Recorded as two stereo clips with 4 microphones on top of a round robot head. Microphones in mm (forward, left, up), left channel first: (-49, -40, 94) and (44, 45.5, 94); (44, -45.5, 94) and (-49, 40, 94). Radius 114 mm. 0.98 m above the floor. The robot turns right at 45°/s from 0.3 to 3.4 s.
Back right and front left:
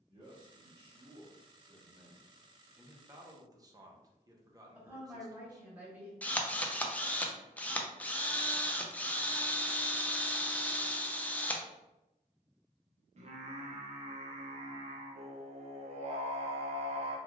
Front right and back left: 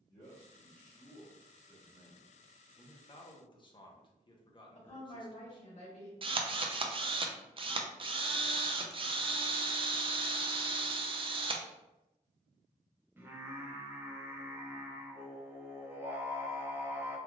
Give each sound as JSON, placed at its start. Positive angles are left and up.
{"t": 0.1, "sound": "a man speaking", "azimuth_deg": 5, "distance_m": 1.0}
{"t": 2.8, "sound": "a man speaking", "azimuth_deg": -35, "distance_m": 0.7}
{"t": 4.8, "sound": "a woman speaking", "azimuth_deg": -35, "distance_m": 1.4}
{"t": 6.2, "sound": "a drill", "azimuth_deg": 150, "distance_m": 0.5}
{"t": 13.2, "sound": "singing", "azimuth_deg": 65, "distance_m": 0.6}